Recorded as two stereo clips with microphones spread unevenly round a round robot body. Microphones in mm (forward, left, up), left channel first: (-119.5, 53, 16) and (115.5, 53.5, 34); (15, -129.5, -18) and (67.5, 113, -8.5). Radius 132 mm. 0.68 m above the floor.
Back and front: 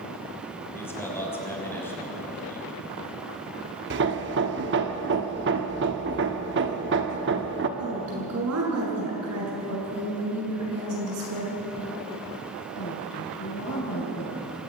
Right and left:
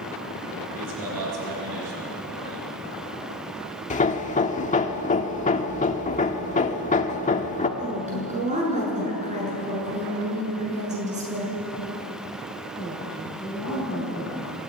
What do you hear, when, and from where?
0.7 s a man speaking: 100° left, 5.5 m
3.9 s hammering: 45° right, 1.1 m
7.8 s a woman speaking: 15° left, 7.5 m
12.8 s a woman speaking: 165° left, 7 m